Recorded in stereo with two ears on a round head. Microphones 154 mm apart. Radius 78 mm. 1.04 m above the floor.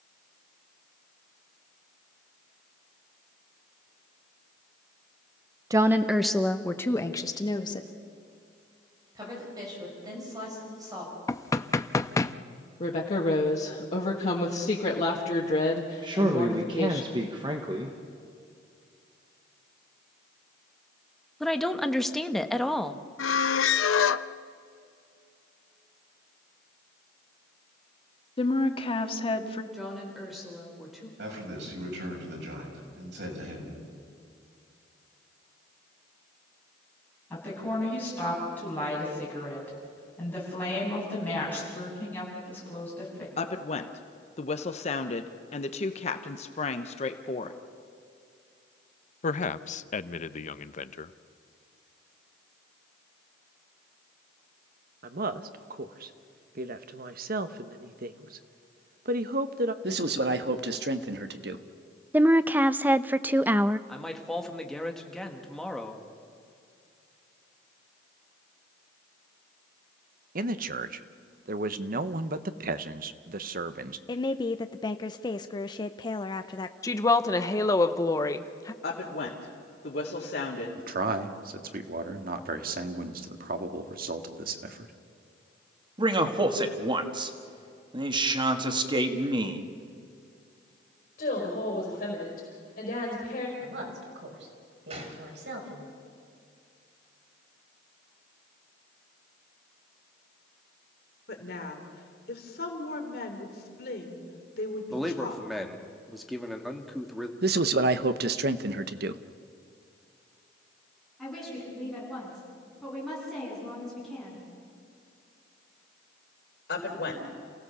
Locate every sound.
5.7 s a woman speaking: 20° right (ahead or behind), 0.7 m; by 7.9 s 25° left (ahead or behind), 1.5 m
9.2 s a woman speaking: 20° right (ahead or behind), 6 m
11.3 s knocking: 20° left (ahead or behind), 0.6 m
12.8 s a woman speaking: 40° left (ahead or behind), 1.7 m
16.0 s a man speaking: 25° right (ahead or behind), 1.2 m
21.4 s a woman speaking: centre (ahead or behind), 1.0 m
23.2 s a squeak: 80° left, 0.6 m
28.4 s a woman speaking: 30° left (ahead or behind), 1.6 m
29.7 s a woman speaking: centre (ahead or behind), 4.5 m
31.2 s a man speaking: 75° right (ahead or behind), 6.5 m
37.3 s a woman speaking: 10° left (ahead or behind), 7.5 m
43.4 s a woman speaking: 40° left (ahead or behind), 0.9 m
49.2 s a man speaking: 45° left (ahead or behind), 0.8 m
55.0 s a woman speaking: 60° right (ahead or behind), 1.0 m
59.8 s a man speaking: 60° right (ahead or behind), 1.3 m
62.1 s a woman speaking: 10° right (ahead or behind), 0.5 m
63.9 s a man speaking: centre (ahead or behind), 1.7 m
70.3 s a man speaking: 55° right (ahead or behind), 0.9 m
74.1 s a woman speaking: 25° left (ahead or behind), 0.6 m
76.8 s a woman speaking: 20° left (ahead or behind), 0.9 m
78.8 s a woman speaking: 65° left (ahead or behind), 2.5 m
80.8 s a man speaking: 60° right (ahead or behind), 1.6 m
86.0 s a man speaking: 30° right (ahead or behind), 1.7 m
91.2 s a woman speaking: 50° left (ahead or behind), 5 m
93.6 s a woman speaking: 75° right (ahead or behind), 5.5 m
94.9 s a gunshot: 40° right (ahead or behind), 3.5 m
101.3 s a woman speaking: 60° left (ahead or behind), 3 m
104.9 s a man speaking: centre (ahead or behind), 1.6 m
107.4 s a man speaking: 60° right (ahead or behind), 0.9 m
111.2 s a woman speaking: centre (ahead or behind), 9 m
116.7 s a woman speaking: 70° left (ahead or behind), 4.5 m